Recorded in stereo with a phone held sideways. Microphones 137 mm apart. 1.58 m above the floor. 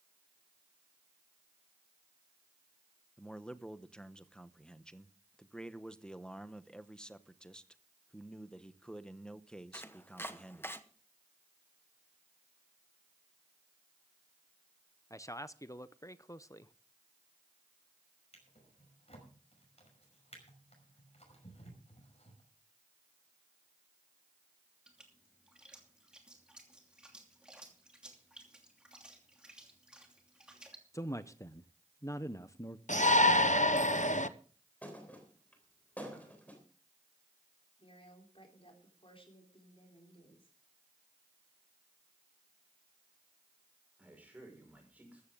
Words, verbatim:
The more liberal the terms of comprehension, the greater was the alarm of every separatist who knew that he could in no case be comprehended. I shall ask you to look very closely. So much then, not enough, nor... Miriam brightened up before she had been there many days. I assure you, my cheeks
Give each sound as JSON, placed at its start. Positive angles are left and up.
{"t": 3.2, "sound": "a man speaking", "side_deg": 5, "distance_m": 0.8}
{"t": 9.7, "sound": "chopping", "side_deg": 15, "distance_m": 1.0}
{"t": 15.1, "sound": "a man speaking", "side_deg": 25, "distance_m": 0.5}
{"t": 18.3, "sound": "a drawer", "side_deg": 50, "distance_m": 5.5}
{"t": 24.9, "sound": "a splash", "side_deg": -5, "distance_m": 3.0}
{"t": 30.9, "sound": "a man speaking", "side_deg": 20, "distance_m": 0.6}
{"t": 32.9, "sound": "a shout", "side_deg": 65, "distance_m": 1.0}
{"t": 34.8, "sound": "a thud", "side_deg": 10, "distance_m": 3.5}
{"t": 37.8, "sound": "a woman speaking", "side_deg": 45, "distance_m": 3.5}
{"t": 44.0, "sound": "a man speaking", "side_deg": -10, "distance_m": 6.0}